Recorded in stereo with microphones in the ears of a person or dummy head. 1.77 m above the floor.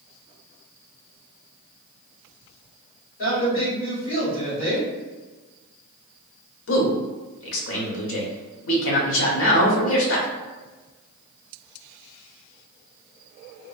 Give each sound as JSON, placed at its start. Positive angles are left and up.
{"t": 3.2, "sound": "a woman speaking", "side_deg": 55, "distance_m": 2.0}
{"t": 6.7, "sound": "a man speaking", "side_deg": 65, "distance_m": 0.9}